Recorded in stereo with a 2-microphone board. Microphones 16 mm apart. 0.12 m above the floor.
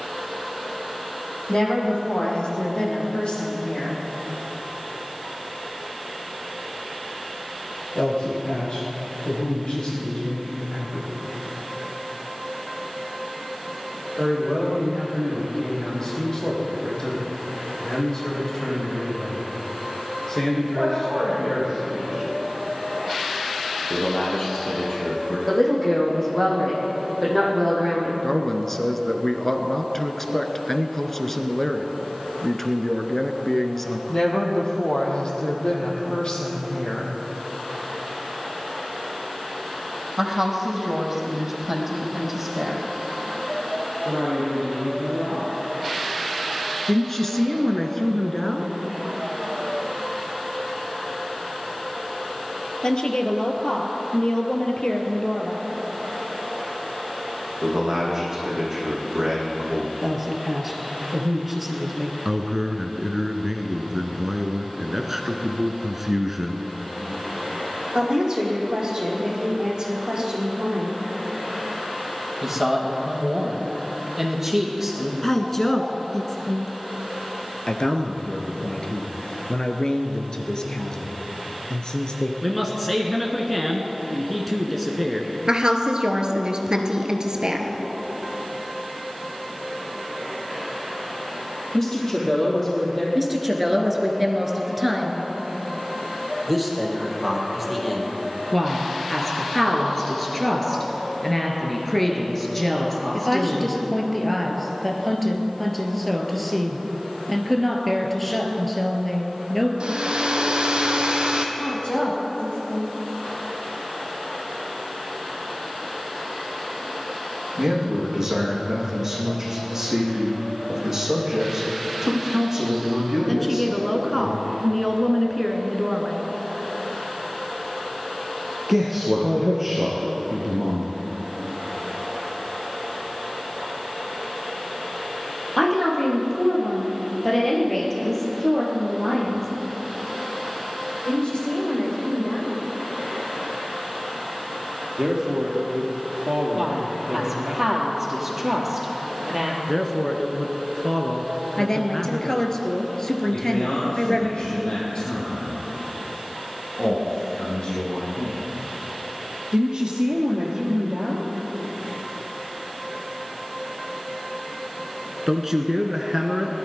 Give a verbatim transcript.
Never before has there been a person here. Elsie asked, for whom she was happy. Very well in the afternoon, he came down the steep slope at the time, and the servants turned to go away. Sandy faced Mary. The lavish expenditure. The little girl was well read, but not well grounded. Darwin says that we ought not to expect any closer similarity between the organic beings on. Never before has there been a person here. Our house is yours, and there's plenty and to spare. Didn't you see him when I threw him down? Then she gave a low cough, and the old woman appeared in the doorway. With a lavish expenditure of bread and cold. Elsie asked for whom Sissy was making. Outward and intermingled in violent, inextricable confusion. I'll answer your question if you answer question mine. He saw it in the form, and the cheeks. By Jove, it's the... I found them here with my teeth when I reined them to this chasm. And since they... We must save him if we can, and he too disappeared. Our house is yours, and there's plenty and to spare. Mister Travilla was with them? Mister Travilla was with them most of the time. This, then, I thought, was the end. Why, as for Palin's distrust, and Anthony Craven's jealous hostility... If I should disappoint the eyes that hunted, hunted so to see, and could not bear to shut until they... Nope. The Emperor desired nothing so much as the safety of his subjects, took counsel of Virgilius. Then she gave a low cough, and the old woman appeared in the doorway. Guess what I have shot, he demanded. I can offer you a poor one, but at any rate it was secure from the lions. Didn't you see him when I threw him down? Therefore, it would follow, as Palin's distrust, and therefore it would follow. I then went to the colored school, superintendent by Reverend. All comes your way. Didn't you see him when I threw him down? Don't you hear the hammer?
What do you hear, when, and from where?
1.5 s a woman speaking: 75° left (ahead or behind), 5.5 m
8.0 s a man speaking: 70° left (ahead or behind), 6.5 m
14.2 s a man speaking: 30° left (ahead or behind), 5.5 m
20.7 s a man speaking: 30° right (ahead or behind), 5.5 m
23.9 s a man speaking: 40° left (ahead or behind), 3.5 m
25.5 s a woman speaking: 15° left (ahead or behind), 5 m
28.2 s a man speaking: 15° left (ahead or behind), 1.3 m
34.1 s a woman speaking: 60° left (ahead or behind), 3.5 m
40.2 s a woman speaking: 15° right (ahead or behind), 4 m
44.0 s a man speaking: 35° left (ahead or behind), 4.5 m
46.9 s a woman speaking: 15° left (ahead or behind), 1.4 m
52.8 s a woman speaking: 55° left (ahead or behind), 2 m
57.6 s a man speaking: 25° right (ahead or behind), 6 m
60.0 s a man speaking: 10° right (ahead or behind), 2.5 m
62.2 s a man speaking: 20° right (ahead or behind), 1.3 m
68.0 s a woman speaking: 45° right (ahead or behind), 4.5 m
72.4 s a man speaking: 5° right (ahead or behind), 3 m
75.2 s a woman speaking: 20° left (ahead or behind), 1.1 m
77.7 s a man speaking: 45° left (ahead or behind), 1.7 m
82.4 s a man speaking: 5° left (ahead or behind), 1.5 m
85.5 s a woman speaking: 50° right (ahead or behind), 1.9 m
91.7 s a woman speaking: 20° left (ahead or behind), 4 m
93.2 s a woman speaking: 5° right (ahead or behind), 2 m
96.5 s a man speaking: 10° left (ahead or behind), 4.5 m
98.5 s a woman speaking: 10° left (ahead or behind), 2 m
103.1 s a woman speaking: centre (ahead or behind), 2.5 m
109.8 s a hair dryer: 75° right (ahead or behind), 1.6 m
111.6 s a woman speaking: 75° left (ahead or behind), 6 m
117.6 s a man speaking: 30° right (ahead or behind), 6 m
123.3 s a woman speaking: 5° left (ahead or behind), 1.6 m
128.7 s a man speaking: 10° right (ahead or behind), 2.5 m
135.6 s a woman speaking: 15° left (ahead or behind), 3.5 m
141.1 s a woman speaking: 70° left (ahead or behind), 6 m
145.0 s a man speaking: 55° right (ahead or behind), 3 m
146.6 s a woman speaking: 10° right (ahead or behind), 3.5 m
149.7 s a man speaking: 15° left (ahead or behind), 1.4 m
151.6 s a woman speaking: 30° left (ahead or behind), 1.7 m
153.3 s a man speaking: 70° left (ahead or behind), 5 m
159.5 s a woman speaking: 50° right (ahead or behind), 2.5 m
165.3 s a man speaking: 25° right (ahead or behind), 1.1 m